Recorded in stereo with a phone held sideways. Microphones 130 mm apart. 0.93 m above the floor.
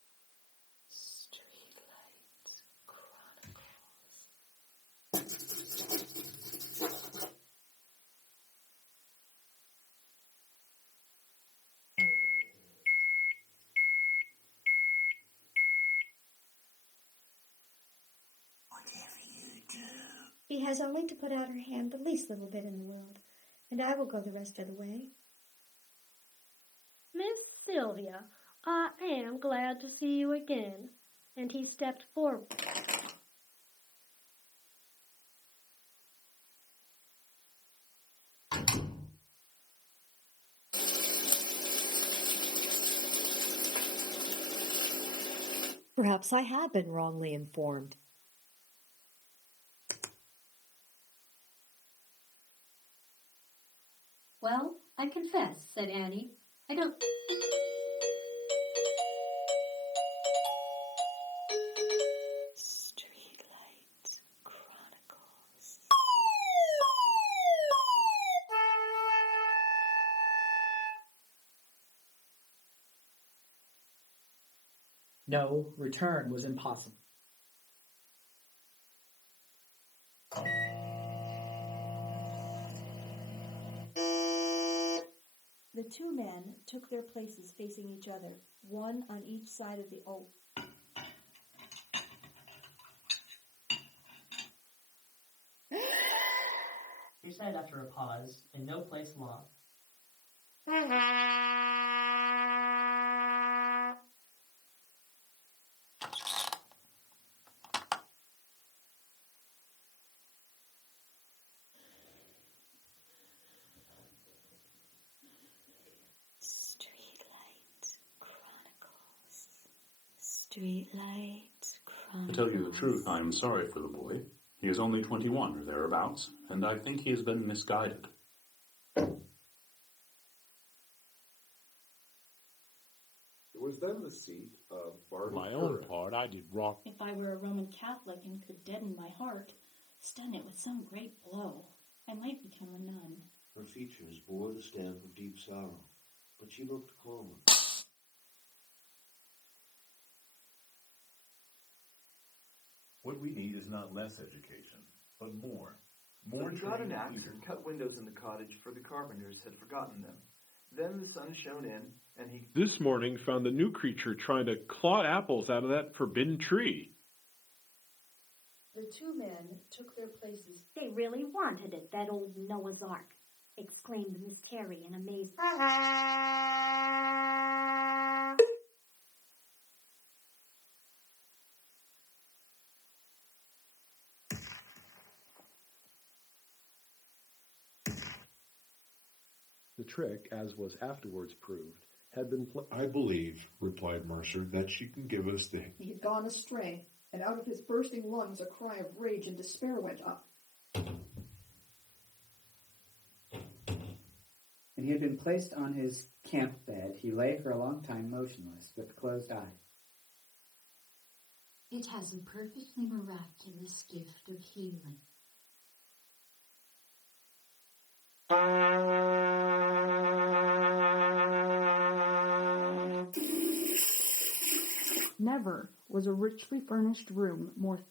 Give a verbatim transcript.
Streetlights Chronicles. Whatever you do. He has only to put out her hand the least little bit in the world, and I will go the rest of the way. Miss Sylvia, I am glad to see you again. And he stepped forward. Perhaps I have been wrongly informed. Well, I confess, said Annie. I don't... Streetlights Chronicles. No, return was impossible. The two men took their places facing each other, one on each side of the oak. She said after a pause, in no place long. Streetlights Chronicles. To tell you the truth, I am sorry for the boy. He is only twenty-one or thereabouts, and I think he has been misguided. It was then the seat of Barney. For my own part, I did wrong. If I were a Roman Catholic and could deaden my heart, stun it with some great blow, I might become a nun. Her features bore the stamp of deep sorrow, but she looked calmer. What we need is not less education, but more. More. But he got an axe and cut windows in the cottage, for the carpenters had forgotten them. Then the sun shone in, and he... This morning found the new creature trying to claw apples out of that forbidden tree. The two men took their places. They really wanted it, that old Noah's Ark, exclaimed Miss Terry in amazement. The trick, as was afterwards proved, had been pl- I believe, replied Mercer, that she can give us the... He had gone astray, and out of his bursting lungs a cry of rage and despair went up. When he had been placed on his camp bed, he lay for a long time motionless, with closed eye. It has a perfectly miraculous gift of healing. Never was a richly furnished room more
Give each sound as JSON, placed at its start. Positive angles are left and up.
{"t": 0.9, "sound": "whispering", "side_deg": 40, "distance_m": 1.8}
{"t": 3.4, "sound": "a gunshot", "side_deg": 40, "distance_m": 4.0}
{"t": 5.1, "sound": "writing", "side_deg": 30, "distance_m": 3.5}
{"t": 12.0, "sound": "a microwave", "side_deg": 75, "distance_m": 0.5}
{"t": 18.7, "sound": "whispering", "side_deg": -15, "distance_m": 1.3}
{"t": 20.5, "sound": "a woman speaking", "side_deg": -60, "distance_m": 1.1}
{"t": 27.1, "sound": "a woman speaking", "side_deg": -10, "distance_m": 1.1}
{"t": 32.5, "sound": "a pop", "side_deg": 70, "distance_m": 1.8}
{"t": 38.5, "sound": "a door slam", "side_deg": 30, "distance_m": 4.0}
{"t": 40.7, "sound": "frying", "side_deg": 30, "distance_m": 3.5}
{"t": 46.0, "sound": "a woman speaking", "side_deg": -60, "distance_m": 0.5}
{"t": 49.9, "sound": "a finger snap", "side_deg": -15, "distance_m": 0.7}
{"t": 54.4, "sound": "a woman speaking", "side_deg": -35, "distance_m": 2.5}
{"t": 57.0, "sound": "a doorbell", "side_deg": 40, "distance_m": 2.0}
{"t": 62.6, "sound": "whispering", "side_deg": -50, "distance_m": 0.7}
{"t": 65.9, "sound": "a fire alarm", "side_deg": 45, "distance_m": 1.9}
{"t": 68.5, "sound": "a flute", "side_deg": 30, "distance_m": 1.2}
{"t": 75.3, "sound": "a man speaking", "side_deg": -40, "distance_m": 1.1}
{"t": 80.3, "sound": "a microwave", "side_deg": 25, "distance_m": 3.5}
{"t": 84.0, "sound": "a buzzer", "side_deg": 85, "distance_m": 3.0}
{"t": 85.7, "sound": "a woman speaking", "side_deg": 45, "distance_m": 1.5}
{"t": 90.6, "sound": "a clink", "side_deg": 55, "distance_m": 2.0}
{"t": 95.7, "sound": "breathing", "side_deg": -65, "distance_m": 0.6}
{"t": 97.2, "sound": "a man speaking", "side_deg": 30, "distance_m": 4.0}
{"t": 100.7, "sound": "a trumpet", "side_deg": 75, "distance_m": 1.2}
{"t": 106.0, "sound": "a squeak", "side_deg": 0, "distance_m": 0.7}
{"t": 111.7, "sound": "whispering", "side_deg": 45, "distance_m": 1.9}
{"t": 116.4, "sound": "whispering", "side_deg": -45, "distance_m": 0.8}
{"t": 122.3, "sound": "a man speaking", "side_deg": 35, "distance_m": 1.7}
{"t": 129.0, "sound": "knocking", "side_deg": 10, "distance_m": 2.5}
{"t": 133.5, "sound": "a man speaking", "side_deg": 45, "distance_m": 3.5}
{"t": 135.2, "sound": "a man speaking", "side_deg": 45, "distance_m": 0.5}
{"t": 136.8, "sound": "a woman speaking", "side_deg": 55, "distance_m": 1.9}
{"t": 143.6, "sound": "a man speaking", "side_deg": 65, "distance_m": 3.5}
{"t": 147.5, "sound": "breaking glass", "side_deg": 40, "distance_m": 0.7}
{"t": 153.0, "sound": "a man speaking", "side_deg": 25, "distance_m": 3.5}
{"t": 156.3, "sound": "a man speaking", "side_deg": 10, "distance_m": 2.5}
{"t": 162.6, "sound": "a man speaking", "side_deg": 10, "distance_m": 0.6}
{"t": 168.7, "sound": "a woman speaking", "side_deg": 35, "distance_m": 4.0}
{"t": 170.8, "sound": "a woman speaking", "side_deg": -10, "distance_m": 1.9}
{"t": 175.4, "sound": "a trumpet", "side_deg": 25, "distance_m": 1.2}
{"t": 178.4, "sound": "a cowbell", "side_deg": 20, "distance_m": 0.8}
{"t": 184.3, "sound": "a gunshot", "side_deg": 25, "distance_m": 0.8}
{"t": 189.8, "sound": "a man speaking", "side_deg": 10, "distance_m": 0.7}
{"t": 192.7, "sound": "a man speaking", "side_deg": -70, "distance_m": 1.6}
{"t": 195.8, "sound": "a woman speaking", "side_deg": 60, "distance_m": 1.8}
{"t": 200.7, "sound": "a cupboard door", "side_deg": 70, "distance_m": 2.5}
{"t": 204.8, "sound": "a man speaking", "side_deg": -70, "distance_m": 1.5}
{"t": 211.7, "sound": "a woman speaking", "side_deg": -30, "distance_m": 2.0}
{"t": 218.3, "sound": "a trumpet", "side_deg": -55, "distance_m": 1.4}
{"t": 223.1, "sound": "a running tap", "side_deg": -70, "distance_m": 0.9}
{"t": 225.2, "sound": "a woman speaking", "side_deg": 35, "distance_m": 0.6}